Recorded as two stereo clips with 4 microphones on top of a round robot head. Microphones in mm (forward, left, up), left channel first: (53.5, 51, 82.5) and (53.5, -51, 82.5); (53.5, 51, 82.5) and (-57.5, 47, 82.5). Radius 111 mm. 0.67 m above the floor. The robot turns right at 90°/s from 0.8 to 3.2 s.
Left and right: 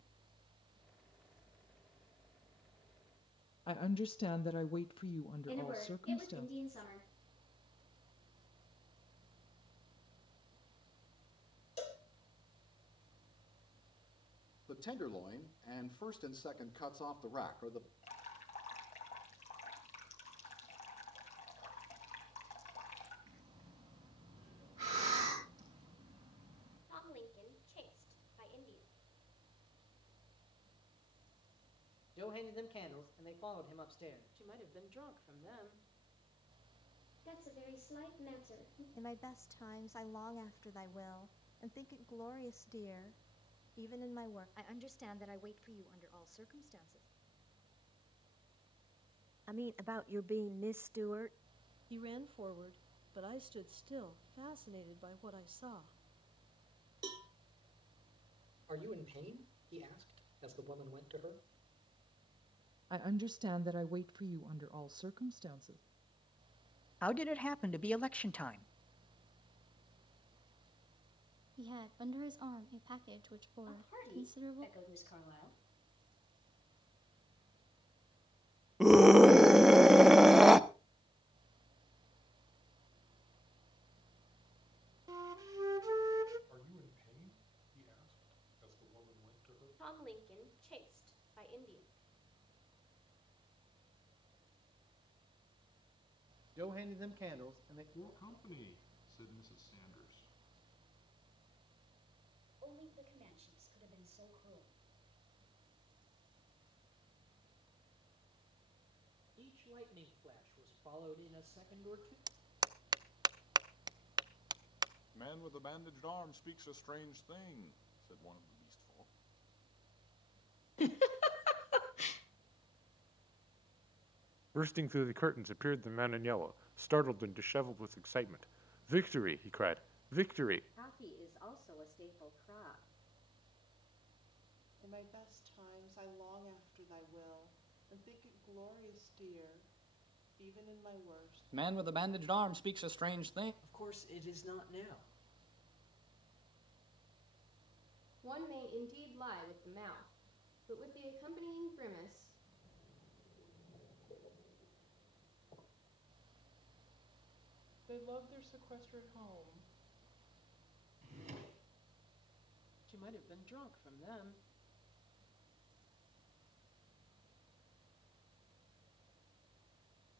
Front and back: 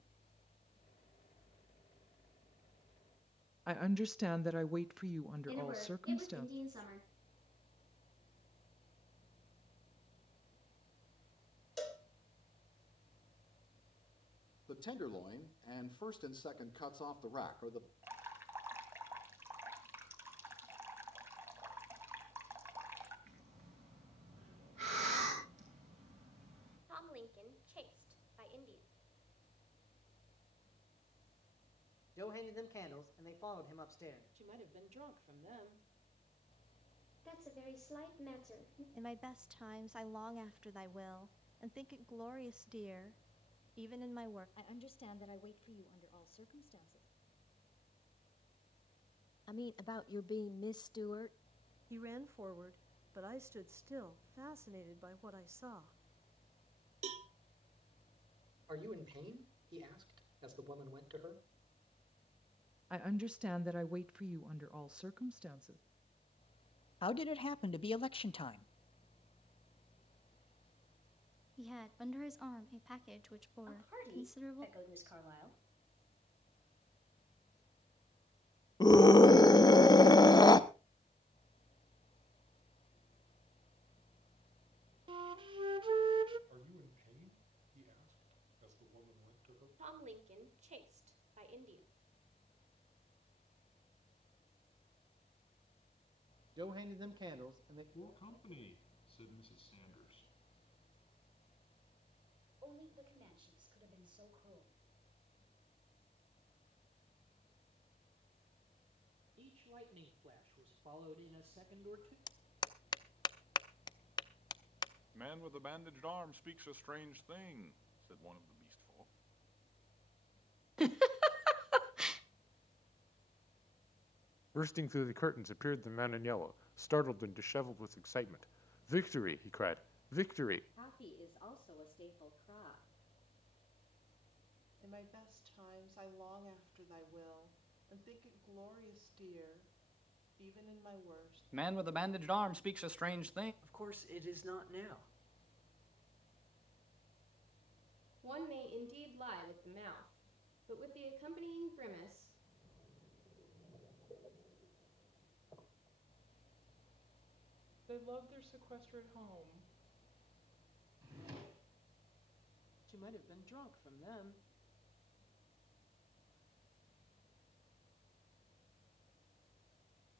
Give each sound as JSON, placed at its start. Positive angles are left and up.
{"t": 3.7, "sound": "a woman speaking", "azimuth_deg": 95, "distance_m": 0.8}
{"t": 5.5, "sound": "a woman speaking", "azimuth_deg": 130, "distance_m": 8.5}
{"t": 11.8, "sound": "a cowbell", "azimuth_deg": 90, "distance_m": 3.0}
{"t": 14.7, "sound": "a man speaking", "azimuth_deg": 50, "distance_m": 1.9}
{"t": 18.0, "sound": "dripping", "azimuth_deg": 110, "distance_m": 2.5}
{"t": 23.3, "sound": "breathing", "azimuth_deg": -150, "distance_m": 5.0}
{"t": 26.9, "sound": "a woman speaking", "azimuth_deg": 105, "distance_m": 3.5}
{"t": 32.2, "sound": "a man speaking", "azimuth_deg": 65, "distance_m": 2.5}
{"t": 34.4, "sound": "a woman speaking", "azimuth_deg": -170, "distance_m": 2.5}
{"t": 37.2, "sound": "a woman speaking", "azimuth_deg": 90, "distance_m": 3.0}
{"t": 38.9, "sound": "a woman speaking", "azimuth_deg": 110, "distance_m": 1.0}
{"t": 44.6, "sound": "a woman speaking", "azimuth_deg": 0, "distance_m": 1.4}
{"t": 49.5, "sound": "a woman speaking", "azimuth_deg": -30, "distance_m": 0.6}
{"t": 51.9, "sound": "a woman speaking", "azimuth_deg": -115, "distance_m": 0.8}
{"t": 57.0, "sound": "a cowbell", "azimuth_deg": -150, "distance_m": 0.7}
{"t": 58.7, "sound": "a man speaking", "azimuth_deg": -125, "distance_m": 3.0}
{"t": 62.9, "sound": "a woman speaking", "azimuth_deg": -100, "distance_m": 0.7}
{"t": 67.0, "sound": "a man speaking", "azimuth_deg": 15, "distance_m": 0.8}
{"t": 71.6, "sound": "a woman speaking", "azimuth_deg": -90, "distance_m": 1.0}
{"t": 73.7, "sound": "a woman speaking", "azimuth_deg": 110, "distance_m": 5.0}
{"t": 78.8, "sound": "a scream", "azimuth_deg": -5, "distance_m": 1.2}
{"t": 85.1, "sound": "a flute", "azimuth_deg": -140, "distance_m": 0.9}
{"t": 86.5, "sound": "a man speaking", "azimuth_deg": 180, "distance_m": 4.5}
{"t": 89.8, "sound": "a woman speaking", "azimuth_deg": 175, "distance_m": 3.0}
{"t": 96.6, "sound": "a man speaking", "azimuth_deg": -145, "distance_m": 1.4}
{"t": 97.9, "sound": "a man speaking", "azimuth_deg": 45, "distance_m": 7.0}
{"t": 102.6, "sound": "a woman speaking", "azimuth_deg": -125, "distance_m": 4.0}
{"t": 109.4, "sound": "a man speaking", "azimuth_deg": -150, "distance_m": 2.5}
{"t": 112.3, "sound": "a clap", "azimuth_deg": -45, "distance_m": 0.5}
{"t": 115.1, "sound": "a man speaking", "azimuth_deg": 110, "distance_m": 1.1}
{"t": 120.8, "sound": "a giggle", "azimuth_deg": 95, "distance_m": 1.0}
{"t": 124.5, "sound": "a man speaking", "azimuth_deg": -40, "distance_m": 0.5}
{"t": 130.8, "sound": "a woman speaking", "azimuth_deg": 40, "distance_m": 2.0}
{"t": 134.8, "sound": "a woman speaking", "azimuth_deg": -135, "distance_m": 3.0}
{"t": 141.5, "sound": "a man speaking", "azimuth_deg": -100, "distance_m": 0.9}
{"t": 143.6, "sound": "a man speaking", "azimuth_deg": 110, "distance_m": 2.0}
{"t": 148.2, "sound": "a woman speaking", "azimuth_deg": -145, "distance_m": 2.0}
{"t": 152.4, "sound": "a splash", "azimuth_deg": 85, "distance_m": 4.0}
{"t": 157.9, "sound": "a woman speaking", "azimuth_deg": -145, "distance_m": 3.5}
{"t": 161.0, "sound": "a drawer", "azimuth_deg": -115, "distance_m": 3.5}
{"t": 162.9, "sound": "a woman speaking", "azimuth_deg": 55, "distance_m": 2.0}